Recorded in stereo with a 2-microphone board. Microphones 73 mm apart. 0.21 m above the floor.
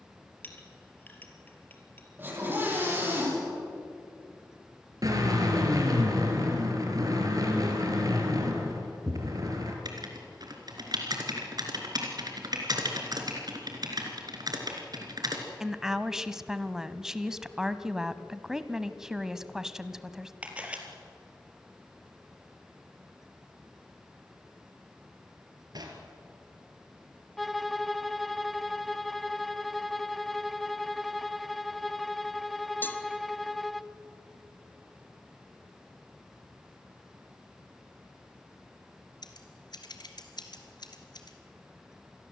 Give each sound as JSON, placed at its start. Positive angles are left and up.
{"t": 0.4, "sound": "a clink", "side_deg": 25, "distance_m": 3.0}
{"t": 2.2, "sound": "a scream", "side_deg": -30, "distance_m": 10.0}
{"t": 5.0, "sound": "a drill", "side_deg": -55, "distance_m": 4.0}
{"t": 9.8, "sound": "writing", "side_deg": -65, "distance_m": 3.0}
{"t": 15.6, "sound": "a woman speaking", "side_deg": -5, "distance_m": 1.0}
{"t": 20.4, "sound": "a camera shutter", "side_deg": -20, "distance_m": 3.0}
{"t": 25.7, "sound": "knocking", "side_deg": -60, "distance_m": 3.5}
{"t": 27.4, "sound": "a violin", "side_deg": 0, "distance_m": 0.5}
{"t": 32.8, "sound": "a cowbell", "side_deg": 25, "distance_m": 0.9}
{"t": 39.2, "sound": "scissors", "side_deg": 70, "distance_m": 2.0}